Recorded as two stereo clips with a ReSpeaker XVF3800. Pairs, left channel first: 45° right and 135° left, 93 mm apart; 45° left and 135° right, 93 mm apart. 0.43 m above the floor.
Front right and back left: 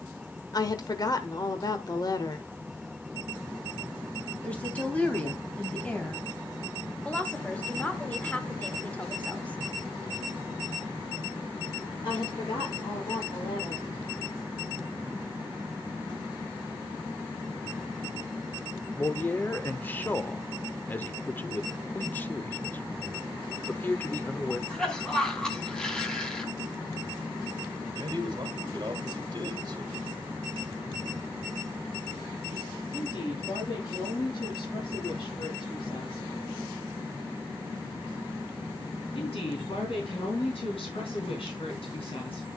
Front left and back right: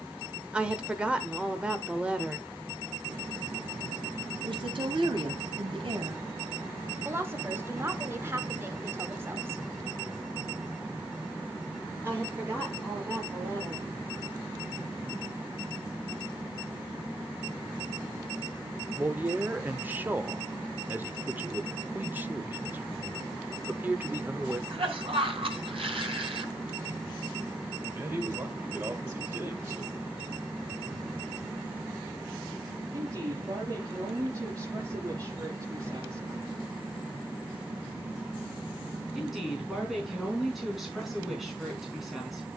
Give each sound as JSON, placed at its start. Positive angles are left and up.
{"t": 0.5, "sound": "a woman speaking", "azimuth_deg": -60, "distance_m": 1.1}
{"t": 4.4, "sound": "a woman speaking", "azimuth_deg": -120, "distance_m": 3.0}
{"t": 7.0, "sound": "a woman speaking", "azimuth_deg": -105, "distance_m": 1.2}
{"t": 12.0, "sound": "a woman speaking", "azimuth_deg": -70, "distance_m": 8.0}
{"t": 19.0, "sound": "a man speaking", "azimuth_deg": -90, "distance_m": 0.8}
{"t": 24.7, "sound": "a cough", "azimuth_deg": -125, "distance_m": 3.0}
{"t": 27.9, "sound": "a man speaking", "azimuth_deg": 175, "distance_m": 2.5}
{"t": 32.9, "sound": "a woman speaking", "azimuth_deg": -85, "distance_m": 6.5}
{"t": 39.1, "sound": "a woman speaking", "azimuth_deg": -45, "distance_m": 4.5}